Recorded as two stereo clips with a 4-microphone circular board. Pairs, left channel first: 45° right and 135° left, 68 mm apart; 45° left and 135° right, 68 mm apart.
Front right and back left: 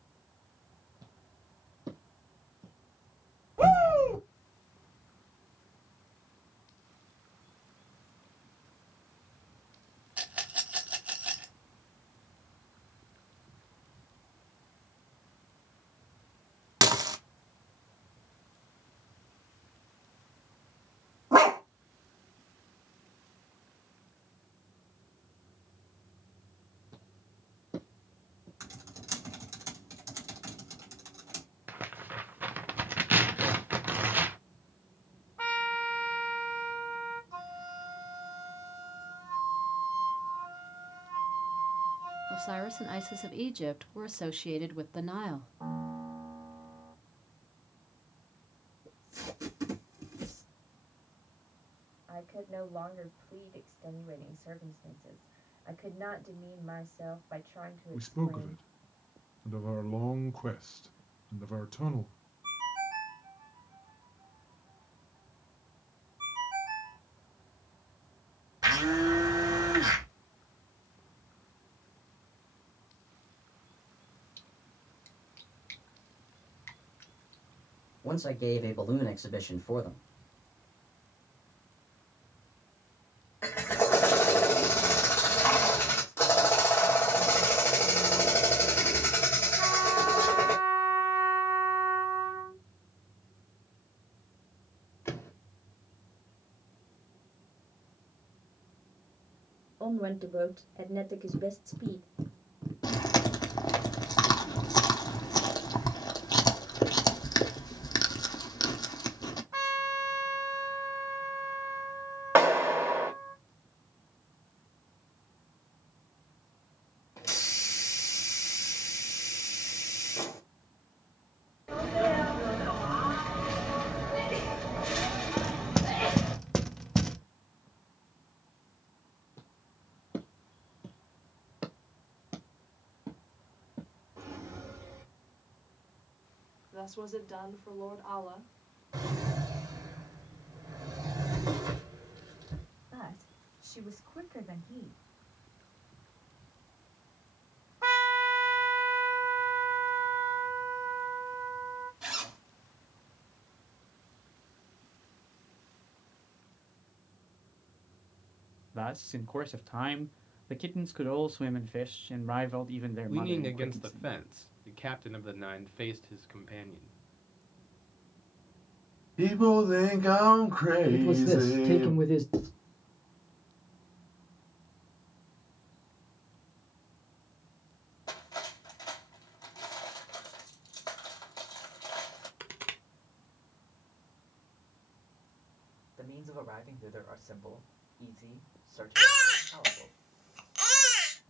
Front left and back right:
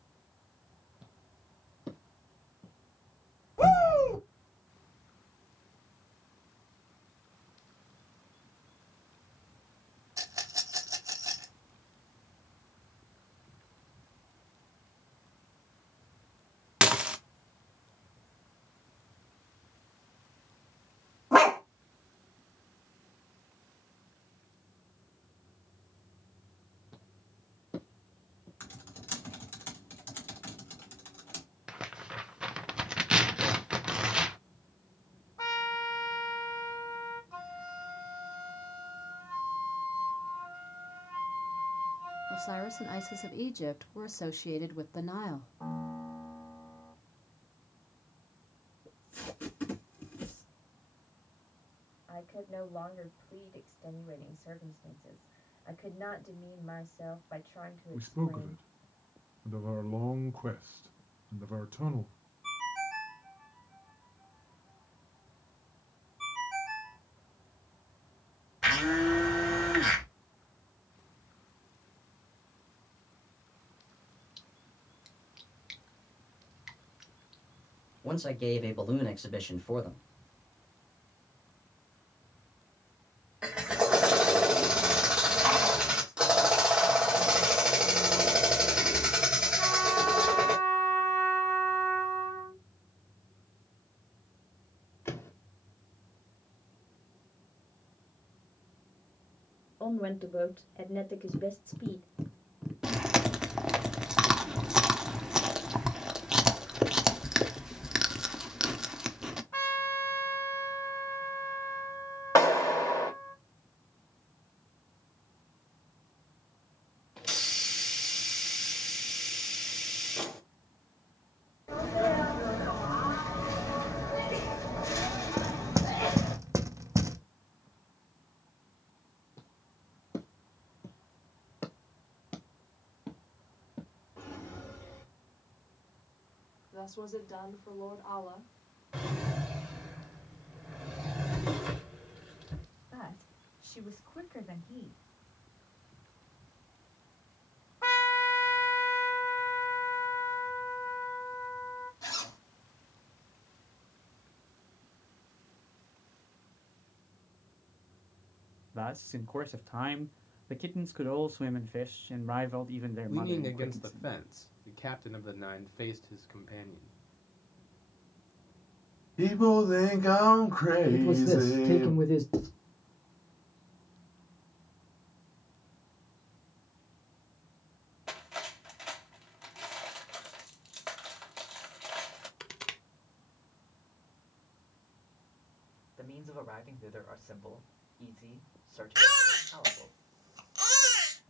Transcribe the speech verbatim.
Osiris and Isis of Egypt were associated with the Nile. I could no longer plead extenuating circumstances. I could not demean myself by trying to we explain. We spoke of it, and of our long quest, and of our tunnel. Once I gave a balloon exhibition for them. On went the boat at Netteke's best speed. Thus was it done for Lord Allah. But she was quicker than he. Thus, in course of time, the kittens could all swim and fish and rivaled even their mother. Leaning against the fence, the captain of the nine faced his companion. People think I'm crazy. What's this? Take him with his... The means of arriving thither are simple, easy, certain, and powerful.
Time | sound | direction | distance
1.0 | footsteps | 145° left | 2 m
3.6 | a shout | 85° left | 2.5 m
10.2 | a rattle | 160° right | 0.9 m
16.8 | dishes clattering | 150° left | 0.6 m
21.3 | a dog barking | 135° left | 1.5 m
26.9 | footsteps | 135° left | 1.8 m
28.6 | typing on a keyboard | 100° left | 2.0 m
31.7 | tearing paper | 160° left | 0.6 m
35.4 | a trumpet | 20° left | 1.5 m
37.3 | a flute | 155° left | 1.6 m
42.3 | a woman speaking | 65° left | 0.7 m
45.6 | a piano | 105° left | 2.5 m
48.9 | tape being pulled | 105° left | 2.5 m
52.1 | a woman speaking | 90° left | 3 m
57.9 | a man speaking | 125° right | 0.7 m
62.4 | a ringtone | 135° left | 0.7 m
68.6 | a blender | 130° left | 2.5 m
74.4 | a splash | 55° right | 1.1 m
78.0 | a man speaking | 35° right | 1.3 m
83.4 | a drill | 70° right | 1.3 m
89.6 | a trumpet | 90° left | 2.5 m
95.0 | a microwave | straight ahead | 1.5 m
99.8 | a woman speaking | 110° left | 2 m
101.3 | tapping | 140° left | 2.0 m
102.8 | chewing | 55° right | 0.7 m
109.5 | a trumpet | 105° left | 3 m
112.3 | a clap | 85° left | 2.5 m
117.2 | a hiss | 35° right | 0.9 m
121.7 | a sneeze | 35° left | 1.8 m
125.4 | knocking | 125° right | 0.5 m
129.4 | footsteps | straight ahead | 1.6 m
134.2 | a drawer | 100° left | 2.5 m
136.7 | a woman speaking | 50° left | 1.6 m
138.9 | a drawer | 145° left | 1.9 m
142.9 | a woman speaking | 115° left | 3 m
147.8 | a trumpet | 95° left | 3 m
152.0 | a zipper | 60° left | 1.8 m
158.7 | a man speaking | 165° right | 0.7 m
163.1 | a man speaking | 65° left | 0.9 m
169.2 | singing | 80° left | 1.3 m
170.9 | a man speaking | 30° left | 0.9 m
172.3 | writing | 90° left | 2 m
178.1 | cutlery clinking | 55° right | 0.8 m
182.4 | crushing | 120° left | 0.6 m
186.0 | a man speaking | 130° left | 2.5 m
188.9 | a baby crying | 140° right | 1.1 m